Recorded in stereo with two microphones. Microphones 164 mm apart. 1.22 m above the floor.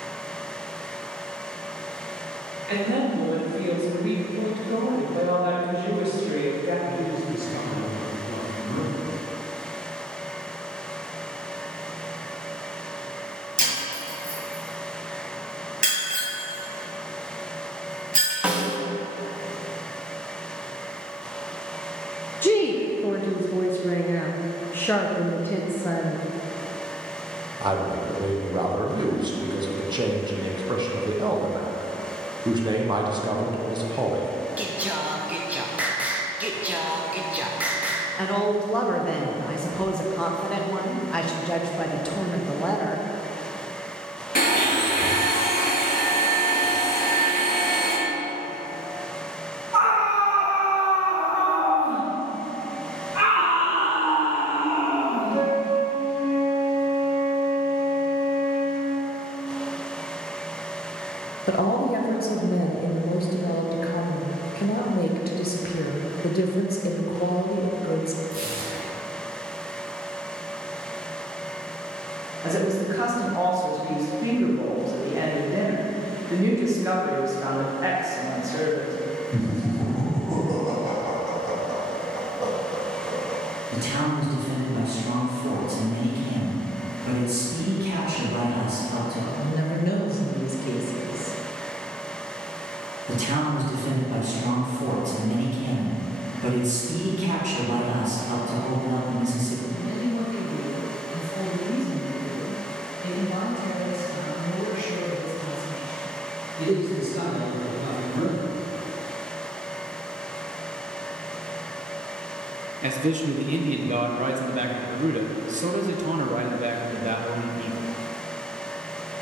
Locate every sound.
2.7 s a woman speaking: 90° right, 1.7 m
6.9 s a man speaking: 65° left (ahead or behind), 1.3 m
13.6 s breaking glass: 55° right (ahead or behind), 1.9 m
18.4 s a snare drum: 10° right (ahead or behind), 0.7 m
22.4 s a woman speaking: 15° left (ahead or behind), 0.5 m
27.6 s a man speaking: 25° right (ahead or behind), 0.7 m
34.6 s singing: 10° right (ahead or behind), 0.6 m
38.2 s a woman speaking: 5° left (ahead or behind), 0.7 m
44.4 s a blender: 60° left (ahead or behind), 2.0 m
49.7 s a scream: 15° right (ahead or behind), 1.2 m
55.3 s a flute: 40° right (ahead or behind), 1.8 m
61.5 s a woman speaking: 70° left (ahead or behind), 0.8 m
68.3 s tearing paper: 65° right (ahead or behind), 1.1 m
72.4 s a woman speaking: 20° right (ahead or behind), 1.3 m
79.3 s laughter: 20° right (ahead or behind), 2.5 m
83.7 s a man speaking: 80° right, 1.3 m
89.4 s a woman speaking: 65° left (ahead or behind), 0.9 m
93.1 s a man speaking: 45° right (ahead or behind), 1.5 m
99.7 s a man speaking: 60° left (ahead or behind), 2.5 m
106.6 s a man speaking: 75° right (ahead or behind), 1.7 m
112.8 s a man speaking: 50° right (ahead or behind), 0.6 m